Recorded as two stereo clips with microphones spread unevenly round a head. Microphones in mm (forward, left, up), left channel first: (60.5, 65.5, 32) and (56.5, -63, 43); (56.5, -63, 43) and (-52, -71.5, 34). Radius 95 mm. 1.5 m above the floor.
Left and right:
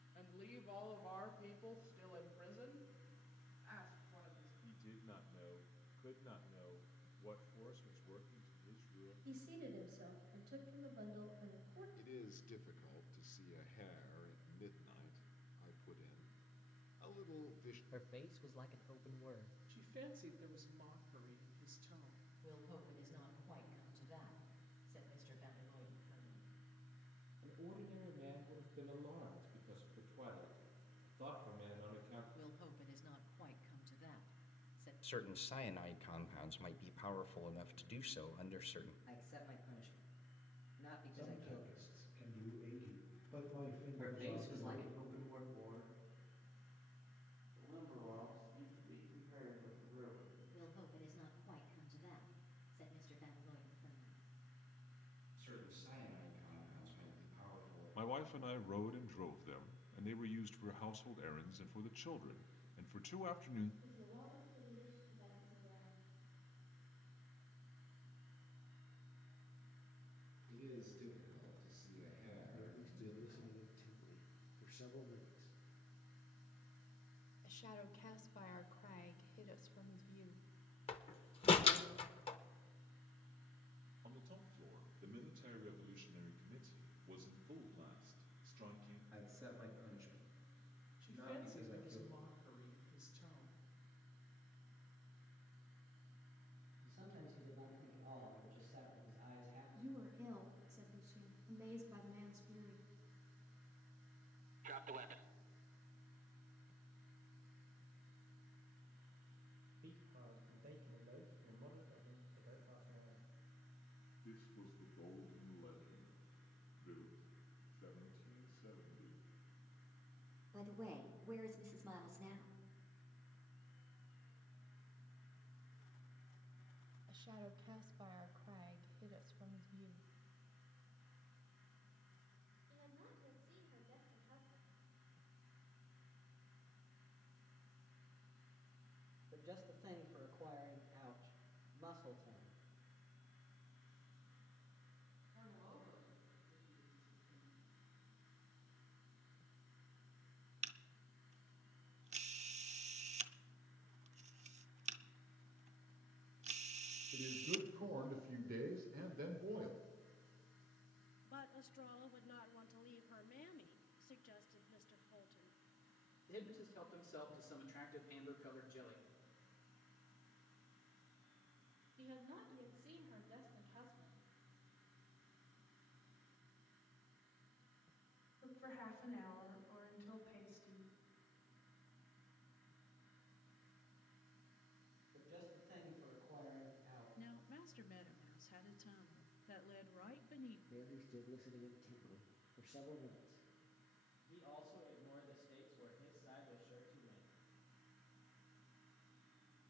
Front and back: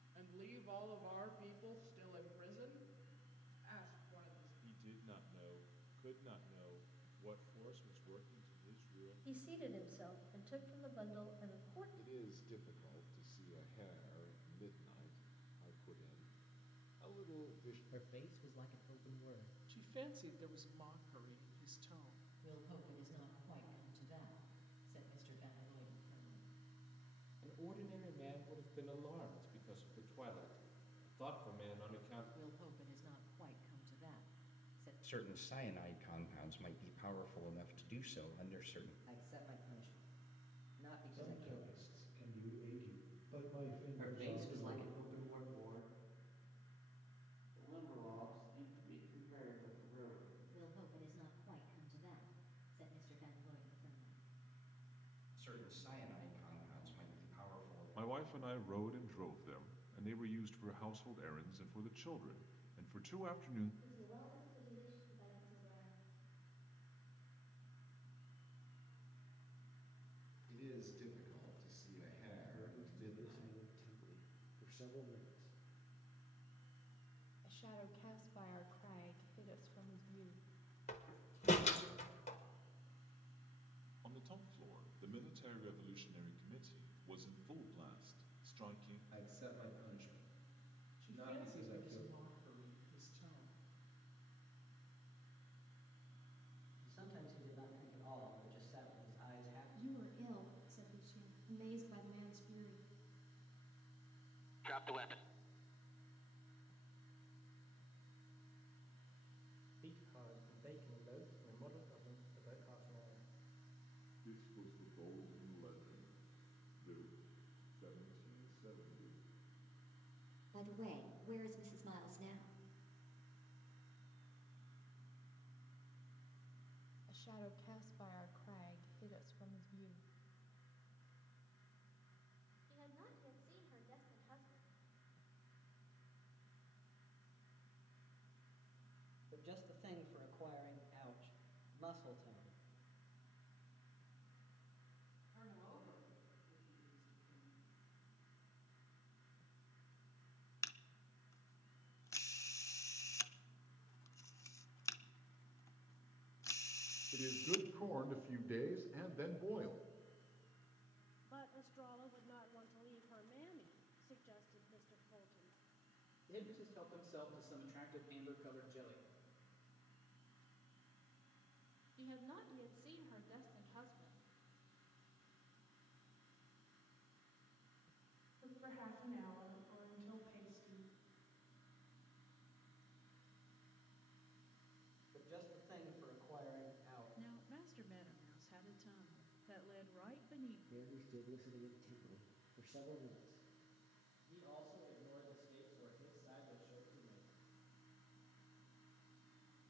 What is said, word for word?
And leave all of our people still in prison? Asked one of his He did not know, could not know, what force was working to his ruin. He seated himself and took from the bundle an important. It is difficult to see a hare at midnight, I put in. A little vision. Her face was like an open word. She fancied there was mockery in his tone. We'll hope it has not quite come to that, said Mister Van der Luyden firmly. An ordinary man would have been alarmed because of the twilight. A thoughtful man on account. We'll hope it has not quite come to that, said. Certain cyanide compounds might be powerful enough to do so under certain. I accept my punishment. Not because Some I killed her. Some can do eighty, but my fingers. Her face was like an open war. The Limberlost need to be compared with the river. We'll hope it has not quite come to that, said Mister Van der Luyden firmly. Certain cyanide compounds might be powerful. My wife and I rode and drove them, and they were used for household errands and for the children, and for two afternoons. There's a lot of foolish fancy brands. It is difficult to see a hare. We've been listening intently for several minutes. A shadow cast by our crag hid us from his view. On the top floor, the Military Revolutionary Committee was in full blast, striking. I accept my punishment. She fancied there was mockery in his tone. Sometimes he did not think at all, but just sat with his eyes half. You are ill, said Lucien, amazed by the man's fury. Drop the weapon. Beef pies with bacon and oats in a modest oven about half an hour. This was the golden legend, built seventeen seventy. By the way, where is Missus Miles now? A shadow cast by our crag hid us from his view. You have not yet seen her destined husband. But just the thing for acquiring, ouch, muscle tone. Colonel Oberst, repeated Mister King. It is good corn a few days and then boiled. But Estralla would not want to leave her mammy, suggested Mister Fulton. The hypnotist helped himself to some attractive amber-colored jelly. You have not yet seen her destined husband. Cook for half an hour or until pasty. But just the thing for acquiring out. Now, Master Meadow Mouse had a tunnel that led right beneath. Dandy stood listening intently for several minutes. He also ignored the states where his side was sure to win.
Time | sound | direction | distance
0.1 | a woman speaking | 145° left | 1.1 m
4.6 | a man speaking | 155° left | 0.8 m
9.2 | a woman speaking | 95° right | 1.8 m
12.0 | a man speaking | 70° left | 0.9 m
17.9 | a man speaking | 25° left | 0.7 m
19.7 | a woman speaking | 130° right | 1.3 m
22.4 | a woman speaking | 175° left | 8 m
27.4 | a man speaking | 95° right | 3.5 m
32.3 | a woman speaking | 110° left | 1.1 m
35.0 | a man speaking | 45° left | 0.9 m
39.1 | a man speaking | 125° left | 1.3 m
41.1 | a man speaking | 170° left | 3.5 m
44.0 | a man speaking | straight behind | 3 m
45.5 | a man speaking | 160° right | 6 m
50.5 | a woman speaking | 135° left | 2.5 m
55.4 | a man speaking | 115° right | 8 m
58.0 | a man speaking | 100° left | 0.5 m
63.8 | a woman speaking | 130° right | 8.5 m
70.5 | a man speaking | 110° right | 7.5 m
72.5 | a man speaking | 90° left | 1.2 m
77.4 | a woman speaking | 70° left | 1.3 m
80.9 | a door slam | 45° left | 0.8 m
84.0 | a man speaking | 135° right | 1.5 m
89.1 | a man speaking | straight behind | 4 m
91.0 | a woman speaking | 160° left | 7 m
96.8 | a man speaking | 120° right | 8 m
99.8 | a woman speaking | 170° right | 2.5 m
104.6 | a man speaking | 75° right | 0.7 m
109.8 | a man speaking | 105° right | 1.9 m
114.2 | a man speaking | 115° left | 1.7 m
120.5 | a woman speaking | 175° right | 2.5 m
127.1 | a woman speaking | 45° right | 0.7 m
132.7 | a woman speaking | 125° right | 4.5 m
139.3 | a man speaking | 160° right | 1.8 m
145.3 | a woman speaking | 150° right | 8.5 m
150.6 | a camera shutter | 60° right | 0.5 m
157.1 | a man speaking | 105° right | 1.4 m
161.2 | a woman speaking | 80° left | 0.7 m
166.3 | a man speaking | 115° left | 5 m
172.0 | a woman speaking | 135° right | 2.5 m
178.4 | a woman speaking | 130° left | 7 m
185.1 | a man speaking | 120° right | 6 m
187.2 | a woman speaking | 100° left | 0.8 m
190.7 | a man speaking | 150° left | 1.2 m
194.3 | a man speaking | 125° left | 3.5 m